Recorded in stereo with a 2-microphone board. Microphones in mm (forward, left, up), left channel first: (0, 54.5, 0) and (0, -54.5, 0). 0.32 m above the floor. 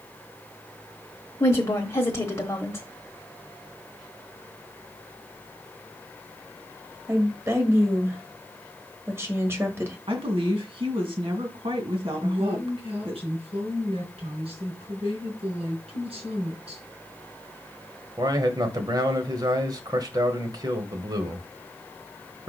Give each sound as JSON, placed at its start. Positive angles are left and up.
{"t": 1.4, "sound": "a woman speaking", "side_deg": 30, "distance_m": 1.0}
{"t": 7.1, "sound": "a woman speaking", "side_deg": -25, "distance_m": 1.6}
{"t": 10.1, "sound": "a woman speaking", "side_deg": -60, "distance_m": 2.5}
{"t": 12.2, "sound": "a woman speaking", "side_deg": -65, "distance_m": 4.0}
{"t": 18.2, "sound": "a man speaking", "side_deg": -40, "distance_m": 1.2}